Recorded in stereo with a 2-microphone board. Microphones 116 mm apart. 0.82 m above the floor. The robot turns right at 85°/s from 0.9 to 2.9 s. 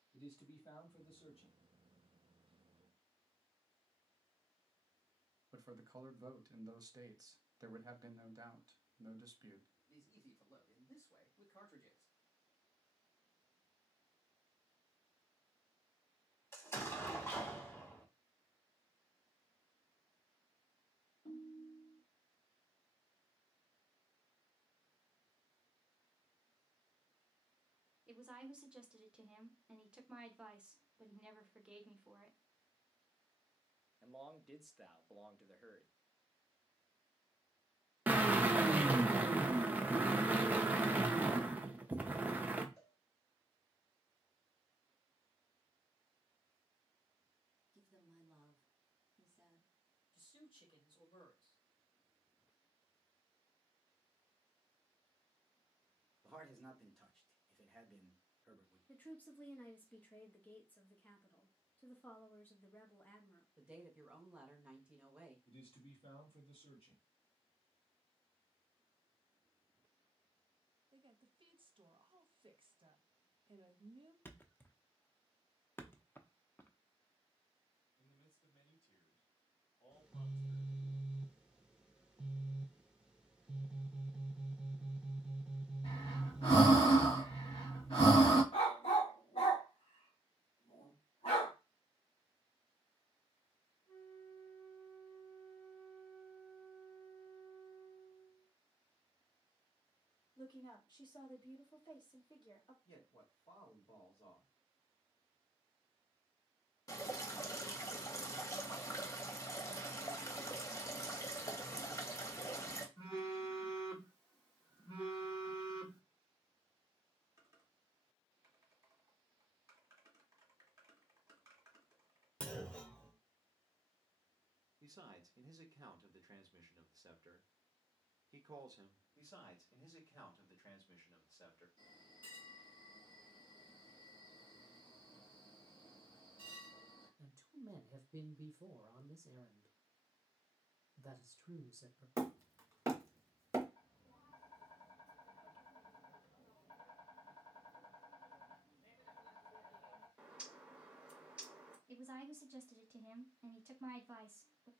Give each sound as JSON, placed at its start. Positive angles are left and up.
{"t": 0.1, "sound": "a man speaking", "azimuth_deg": 40, "distance_m": 1.2}
{"t": 5.5, "sound": "a man speaking", "side_deg": -35, "distance_m": 0.7}
{"t": 9.9, "sound": "a man speaking", "side_deg": 30, "distance_m": 1.4}
{"t": 16.5, "sound": "an explosion", "side_deg": 25, "distance_m": 1.1}
{"t": 21.2, "sound": "a ringtone", "side_deg": 75, "distance_m": 0.8}
{"t": 28.1, "sound": "a woman speaking", "side_deg": -10, "distance_m": 0.7}
{"t": 34.0, "sound": "a man speaking", "side_deg": 0, "distance_m": 0.6}
{"t": 38.1, "sound": "a drill", "side_deg": -15, "distance_m": 0.5}
{"t": 42.8, "sound": "a cowbell", "side_deg": 70, "distance_m": 1.9}
{"t": 47.7, "sound": "a woman speaking", "side_deg": -5, "distance_m": 1.5}
{"t": 50.1, "sound": "a man speaking", "side_deg": 50, "distance_m": 1.5}
{"t": 56.2, "sound": "a man speaking", "side_deg": 5, "distance_m": 1.2}
{"t": 58.9, "sound": "a woman speaking", "side_deg": 15, "distance_m": 0.8}
{"t": 63.6, "sound": "a woman speaking", "side_deg": -10, "distance_m": 0.9}
{"t": 65.5, "sound": "a man speaking", "side_deg": 60, "distance_m": 2.0}
{"t": 70.9, "sound": "a woman speaking", "side_deg": -50, "distance_m": 0.7}
{"t": 74.2, "sound": "a thud", "side_deg": 20, "distance_m": 0.5}
{"t": 78.0, "sound": "a man speaking", "side_deg": 65, "distance_m": 1.8}
{"t": 79.9, "sound": "a phone buzzing", "side_deg": -10, "distance_m": 0.8}
{"t": 85.8, "sound": "breathing", "side_deg": 65, "distance_m": 2.0}
{"t": 88.5, "sound": "a dog barking", "side_deg": 70, "distance_m": 1.7}
{"t": 93.9, "sound": "a flute", "side_deg": 15, "distance_m": 0.7}
{"t": 100.4, "sound": "a woman speaking", "side_deg": 45, "distance_m": 1.5}
{"t": 102.8, "sound": "a man speaking", "side_deg": 65, "distance_m": 1.8}
{"t": 106.9, "sound": "dripping", "side_deg": 30, "distance_m": 0.7}
{"t": 113.0, "sound": "a phone buzzing", "side_deg": 50, "distance_m": 1.6}
{"t": 117.4, "sound": "typing on a keyboard", "side_deg": -30, "distance_m": 1.3}
{"t": 122.4, "sound": "a clunk", "side_deg": 10, "distance_m": 1.1}
{"t": 124.8, "sound": "a man speaking", "side_deg": -35, "distance_m": 0.6}
{"t": 129.2, "sound": "a man speaking", "side_deg": 35, "distance_m": 1.5}
{"t": 131.8, "sound": "a bell", "side_deg": 55, "distance_m": 1.9}
{"t": 137.2, "sound": "a man speaking", "side_deg": -25, "distance_m": 0.7}
{"t": 142.2, "sound": "hammering", "side_deg": -25, "distance_m": 0.8}
{"t": 143.8, "sound": "tapping", "side_deg": 65, "distance_m": 1.6}
{"t": 150.2, "sound": "a bird", "side_deg": -10, "distance_m": 0.8}
{"t": 151.9, "sound": "a woman speaking", "side_deg": -20, "distance_m": 1.0}